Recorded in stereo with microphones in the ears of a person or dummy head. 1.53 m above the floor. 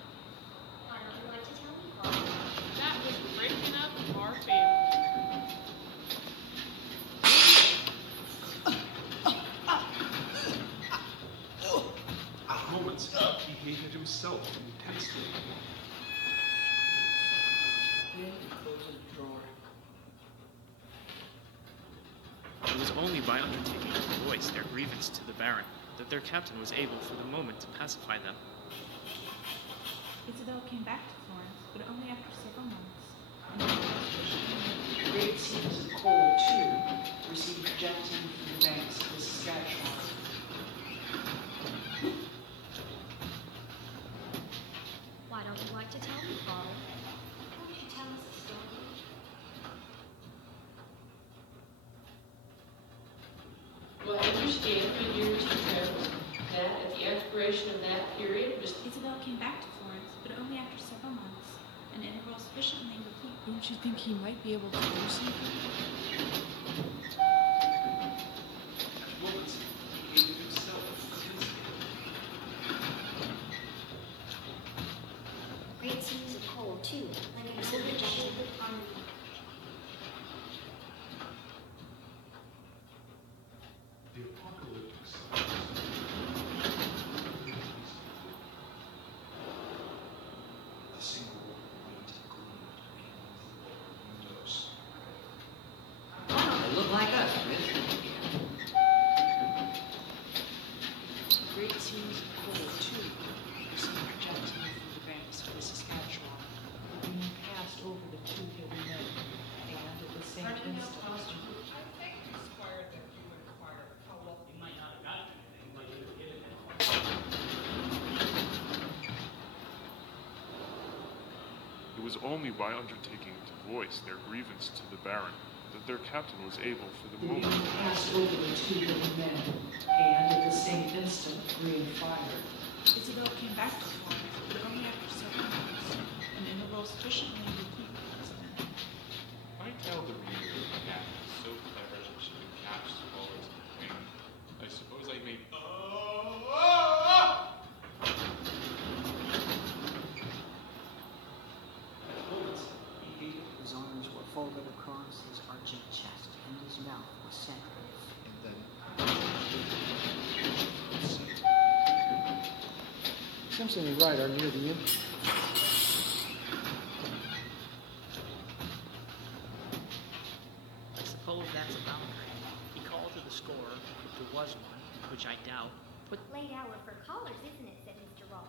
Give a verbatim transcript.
That was breaking up our family. Moments he hated himself intensely. Then he closed the drawer. It was only by undertaking to voice their grievance to the Baron that their captain was able for the moment to pacify them. Isabel came back to Florence, but only after several months. Great seams of coal, too, were seen projecting from the banks of the Saskatchewan. Why don't you like to tell me, Father? Won't you tell us a story? Well, I understand for years to travels that at the expiration of that period, Miss Isabel came back to Florence, but only after several months, an interval sufficiently replete. Don't you think he might be able to do something? At moments, he hated himself intensely. Great seams of coal, too, and he was rejected the army. The apocalyptic science. The single white glowed windows. Why don't they look like us, Miss? Great seams of coal, too, were seen projecting from the banks of the Saskatchewan, being passed over the two hilly men, and at the same instant. It was only by undertaking to voice their grievance to the Baron that their captain was able for the moment to pass over the two little men, and at the same instant breathed fire. Isabel came back to Florence, but only after several months, an interval sufficiently replete for this man. I tell the reader that so clever that she could catch the colors of the thing. I suppose I made oh, oh, oh! His arms were folded across his arching chest, and his mouth was set. And then Simpson and Wright are near the end. I suppose that's a boundary. He called to the scorer, if there was one, which I doubt. Put late hour for callers, isn't it? Said Mister Rolfe.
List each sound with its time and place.
0.9 s a woman speaking: 55° left (ahead or behind), 9 m
2.8 s a woman speaking: 60° left (ahead or behind), 1.5 m
7.2 s a drill: 55° right (ahead or behind), 1.2 m
8.7 s a shout: 80° left, 0.8 m
12.5 s a man speaking: 75° right (ahead or behind), 1.5 m
16.0 s a violin: 60° left (ahead or behind), 1.2 m
18.1 s a drawer: 35° left (ahead or behind), 1.1 m
22.7 s a man speaking: 50° right (ahead or behind), 0.6 m
28.7 s sawing: 35° left (ahead or behind), 1.8 m
30.3 s a woman speaking: 45° right (ahead or behind), 0.9 m
35.1 s a woman speaking: 10° right (ahead or behind), 5.5 m
42.0 s a whoosh: 20° left (ahead or behind), 1.3 m
45.3 s a woman speaking: 75° right (ahead or behind), 1.4 m
47.6 s a woman speaking: 20° right (ahead or behind), 6 m
54.0 s a woman speaking: 60° left (ahead or behind), 7.5 m
58.8 s a woman speaking: 50° left (ahead or behind), 3 m
63.5 s a woman speaking: 65° left (ahead or behind), 1.1 m
69.0 s a man speaking: 80° left, 5.5 m
75.8 s a woman speaking: 35° left (ahead or behind), 3 m
77.3 s a woman speaking: 60° right (ahead or behind), 3 m
84.1 s a man speaking: 10° right (ahead or behind), 6 m
90.9 s a man speaking: 20° right (ahead or behind), 6.5 m
96.3 s a man speaking: 85° left, 3.5 m
101.5 s a woman speaking: 60° left (ahead or behind), 2.5 m
106.9 s a woman speaking: 5° left (ahead or behind), 2.0 m
110.4 s a woman speaking: 60° left (ahead or behind), 8.5 m
111.7 s a woman speaking: 45° left (ahead or behind), 5 m
114.5 s a man speaking: 50° right (ahead or behind), 5 m
116.8 s a snare drum: 60° left (ahead or behind), 0.6 m
122.0 s a man speaking: 10° left (ahead or behind), 0.7 m
127.2 s a woman speaking: 45° right (ahead or behind), 4 m
132.9 s a woman speaking: 70° left (ahead or behind), 2.5 m
139.6 s a man speaking: 45° left (ahead or behind), 2 m
145.5 s a scream: 60° left (ahead or behind), 9.5 m
152.1 s a man speaking: 50° left (ahead or behind), 3.5 m
153.6 s a man speaking: 25° right (ahead or behind), 1.0 m
158.2 s a man speaking: 75° left (ahead or behind), 1.7 m
163.5 s a man speaking: 20° right (ahead or behind), 0.8 m
164.9 s a clunk: 45° left (ahead or behind), 2.5 m
171.0 s a man speaking: 65° right (ahead or behind), 0.6 m
176.3 s a woman speaking: 5° left (ahead or behind), 2 m